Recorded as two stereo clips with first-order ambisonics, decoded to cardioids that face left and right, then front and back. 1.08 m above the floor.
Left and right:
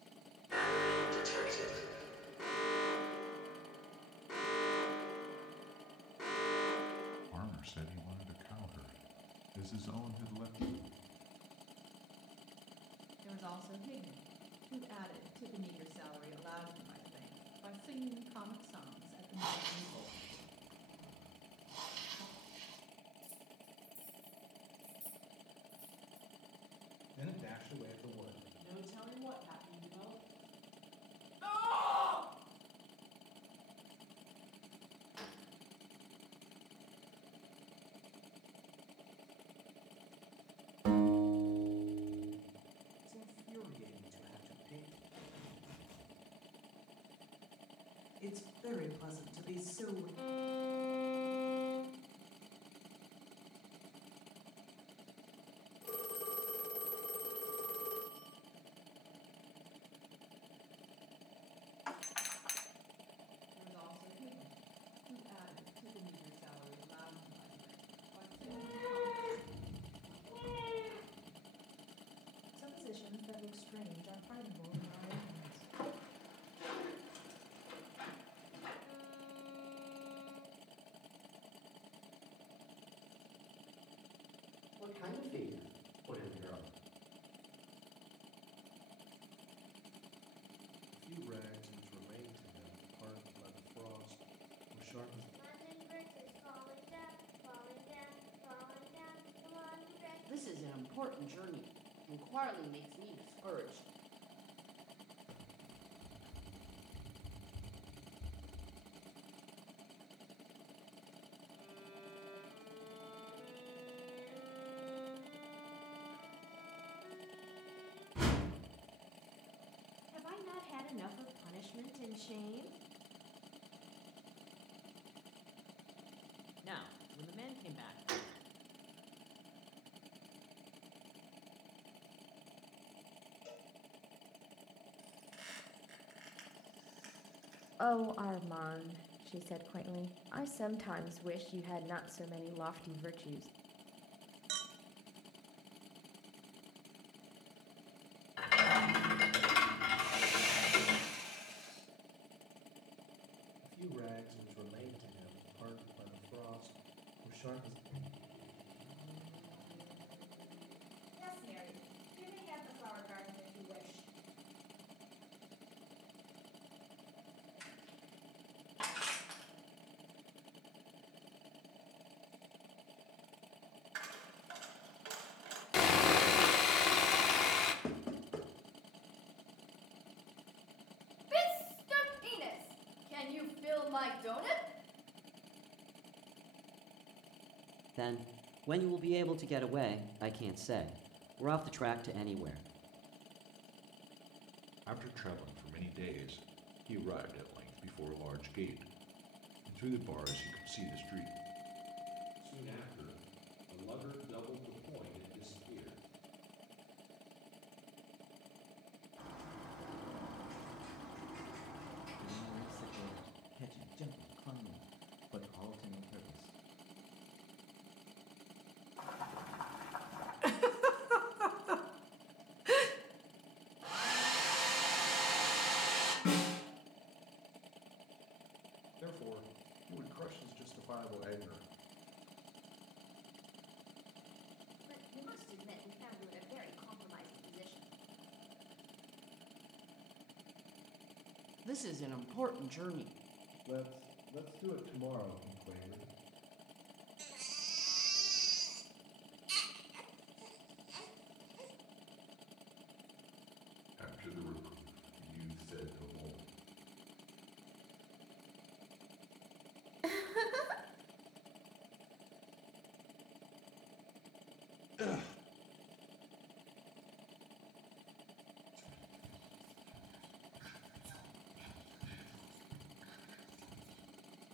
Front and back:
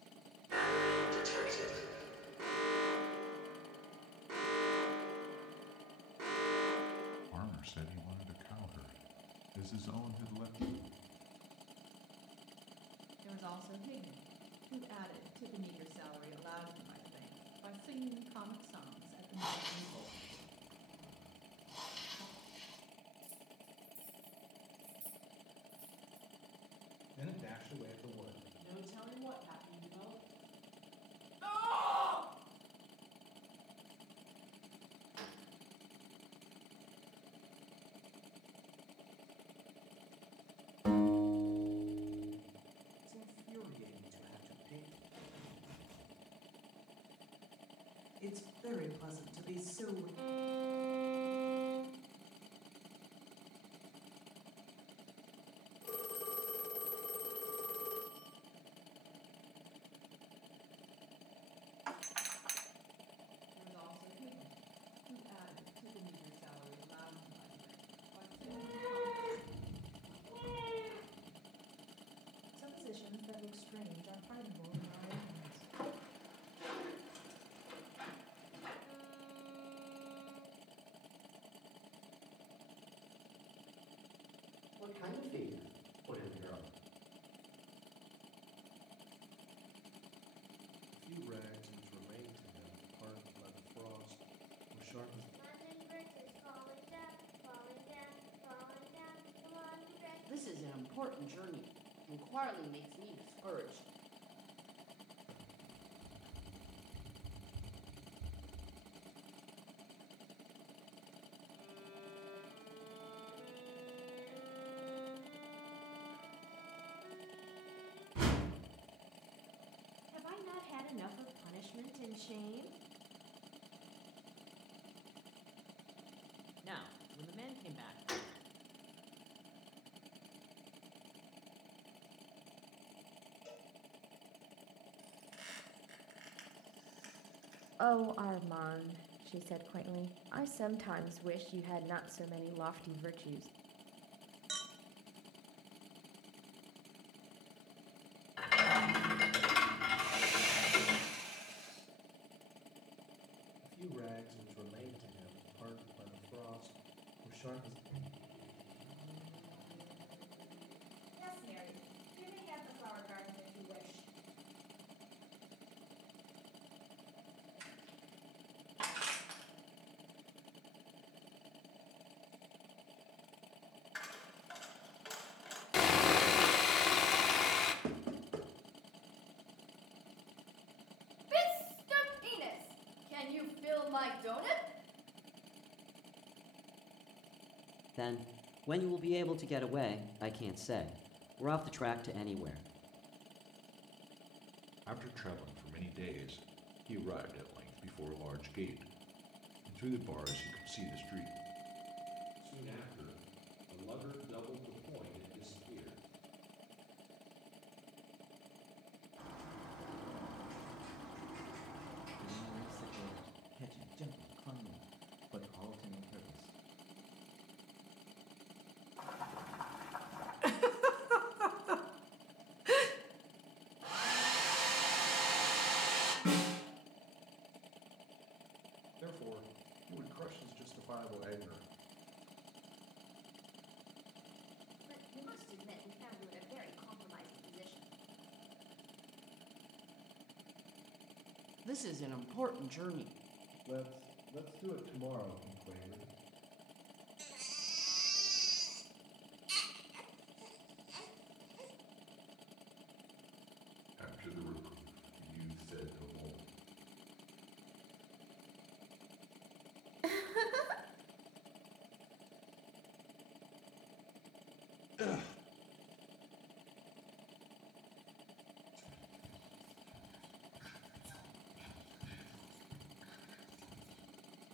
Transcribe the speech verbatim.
Farmer said he wanted a cow herd, as his own had left him. There was also Higgin, who added to the meager salary allowed him by the bank by singing comic songs at the meeting board. Then it dashed away at the wood. No telling what happened, you know. Oh! It's infuriating to have to pay. It's very pleasant to be so... Suppositions that look strange are pardonable in our hands. What kind of figure? Put in the girl. A few rags which remained to him, hardened by the frost, were sharp as... London Bridge is falling down, falling down, falling down, the London Bridge. This is an important journey, and quarreling makes me discouraged. Have I not had enough of punishment and shame? Now, when the man came back, "Oh, Armand," she said quaintly, "I sometimes wish you had not so many lofty virtues." A few rags which remained to him, hardened by the frost, were sharp as... Yes, Mary. You may have the flower garden if you wish. Can you fill my donut? Then, when you will be able to get away, I can't say. We're off the track to anywhere. After traveling for many days, he arrived at length before a large gate, and through the bars he could see the street. Soon after, the lugger doubled the point and disappeared. Catching, jumping, climbing, but halting on purpose. Therefore, he would crush his justifiable anger. But you must admit we found you in a very compromising position. This is an important journey. Let's, let's do it tomorrow, he quavered. After the reproof, the youth said no more.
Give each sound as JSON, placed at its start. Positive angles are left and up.
{"t": 0.5, "sound": "an alarm", "azimuth_deg": 160, "distance_m": 3.5}
{"t": 7.3, "sound": "a man speaking", "azimuth_deg": 20, "distance_m": 0.9}
{"t": 10.6, "sound": "a whoosh", "azimuth_deg": 100, "distance_m": 1.8}
{"t": 13.2, "sound": "a woman speaking", "azimuth_deg": -170, "distance_m": 1.1}
{"t": 19.4, "sound": "breathing", "azimuth_deg": -90, "distance_m": 1.4}
{"t": 23.2, "sound": "keys jangling", "azimuth_deg": 165, "distance_m": 4.0}
{"t": 27.1, "sound": "a man speaking", "azimuth_deg": 65, "distance_m": 1.9}
{"t": 28.6, "sound": "a woman speaking", "azimuth_deg": 155, "distance_m": 4.5}
{"t": 31.4, "sound": "a scream", "azimuth_deg": 135, "distance_m": 4.0}
{"t": 35.2, "sound": "a gunshot", "azimuth_deg": 180, "distance_m": 0.7}
{"t": 40.9, "sound": "a guitar", "azimuth_deg": -115, "distance_m": 1.9}
{"t": 43.1, "sound": "a man speaking", "azimuth_deg": -175, "distance_m": 1.6}
{"t": 44.9, "sound": "tape being pulled", "azimuth_deg": 120, "distance_m": 2.0}
{"t": 48.2, "sound": "a woman speaking", "azimuth_deg": 125, "distance_m": 4.5}
{"t": 50.2, "sound": "a violin", "azimuth_deg": 135, "distance_m": 0.6}
{"t": 55.8, "sound": "a phone ringing", "azimuth_deg": 50, "distance_m": 2.0}
{"t": 61.9, "sound": "a doorbell", "azimuth_deg": 155, "distance_m": 0.5}
{"t": 63.5, "sound": "a woman speaking", "azimuth_deg": -160, "distance_m": 1.7}
{"t": 68.3, "sound": "a cat meowing", "azimuth_deg": 135, "distance_m": 5.5}
{"t": 72.6, "sound": "a woman speaking", "azimuth_deg": 140, "distance_m": 1.7}
{"t": 74.7, "sound": "a zipper", "azimuth_deg": 100, "distance_m": 1.8}
{"t": 78.8, "sound": "a violin", "azimuth_deg": 85, "distance_m": 2.0}
{"t": 84.8, "sound": "a man speaking", "azimuth_deg": 160, "distance_m": 5.0}
{"t": 90.9, "sound": "a man speaking", "azimuth_deg": -160, "distance_m": 1.0}
{"t": 95.3, "sound": "singing", "azimuth_deg": 170, "distance_m": 2.0}
{"t": 100.3, "sound": "a woman speaking", "azimuth_deg": -150, "distance_m": 1.8}
{"t": 105.3, "sound": "running footsteps", "azimuth_deg": 165, "distance_m": 3.0}
{"t": 111.5, "sound": "a violin", "azimuth_deg": 165, "distance_m": 3.0}
{"t": 118.2, "sound": "a whoosh", "azimuth_deg": -170, "distance_m": 3.0}
{"t": 120.1, "sound": "a woman speaking", "azimuth_deg": 170, "distance_m": 1.2}
{"t": 126.6, "sound": "a man speaking", "azimuth_deg": 105, "distance_m": 0.6}
{"t": 128.1, "sound": "a gunshot", "azimuth_deg": -90, "distance_m": 0.6}
{"t": 133.4, "sound": "a cowbell", "azimuth_deg": 75, "distance_m": 2.0}
{"t": 135.0, "sound": "a squeak", "azimuth_deg": -155, "distance_m": 2.0}
{"t": 137.8, "sound": "a woman speaking", "azimuth_deg": 170, "distance_m": 0.5}
{"t": 144.5, "sound": "a clink", "azimuth_deg": -115, "distance_m": 0.7}
{"t": 148.4, "sound": "a rattle", "azimuth_deg": 70, "distance_m": 1.1}
{"t": 150.0, "sound": "sawing", "azimuth_deg": 155, "distance_m": 4.0}
{"t": 153.6, "sound": "a man speaking", "azimuth_deg": -95, "distance_m": 1.0}
{"t": 157.9, "sound": "a microwave", "azimuth_deg": -175, "distance_m": 3.0}
{"t": 161.2, "sound": "a woman speaking", "azimuth_deg": 150, "distance_m": 3.5}
{"t": 167.6, "sound": "crushing", "azimuth_deg": 170, "distance_m": 2.0}
{"t": 173.9, "sound": "a dropped coin", "azimuth_deg": -95, "distance_m": 1.4}
{"t": 175.7, "sound": "sawing", "azimuth_deg": 55, "distance_m": 0.8}
{"t": 177.8, "sound": "knocking", "azimuth_deg": 155, "distance_m": 1.4}
{"t": 181.3, "sound": "a shout", "azimuth_deg": 165, "distance_m": 2.5}
{"t": 188.0, "sound": "a man speaking", "azimuth_deg": -70, "distance_m": 0.5}
{"t": 194.9, "sound": "a man speaking", "azimuth_deg": -110, "distance_m": 0.9}
{"t": 200.3, "sound": "a clink", "azimuth_deg": 120, "distance_m": 2.5}
{"t": 202.4, "sound": "a man speaking", "azimuth_deg": 105, "distance_m": 2.5}
{"t": 209.2, "sound": "a bird", "azimuth_deg": 165, "distance_m": 5.0}
{"t": 212.2, "sound": "a man speaking", "azimuth_deg": 110, "distance_m": 0.6}
{"t": 219.0, "sound": "boiling", "azimuth_deg": 80, "distance_m": 1.7}
{"t": 220.4, "sound": "a giggle", "azimuth_deg": -155, "distance_m": 0.6}
{"t": 223.8, "sound": "a hair dryer", "azimuth_deg": -165, "distance_m": 1.6}
{"t": 226.2, "sound": "a snare drum", "azimuth_deg": 130, "distance_m": 5.0}
{"t": 229.0, "sound": "a man speaking", "azimuth_deg": 135, "distance_m": 1.5}
{"t": 234.9, "sound": "a woman speaking", "azimuth_deg": 80, "distance_m": 1.6}
{"t": 241.7, "sound": "a woman speaking", "azimuth_deg": -150, "distance_m": 0.6}
{"t": 243.7, "sound": "a man speaking", "azimuth_deg": 100, "distance_m": 1.4}
{"t": 247.2, "sound": "a baby crying", "azimuth_deg": -135, "distance_m": 1.0}
{"t": 254.0, "sound": "a man speaking", "azimuth_deg": 140, "distance_m": 3.5}
{"t": 260.0, "sound": "a giggle", "azimuth_deg": -160, "distance_m": 0.7}
{"t": 265.0, "sound": "a gasp", "azimuth_deg": 30, "distance_m": 0.6}
{"t": 268.8, "sound": "whispering", "azimuth_deg": -100, "distance_m": 1.1}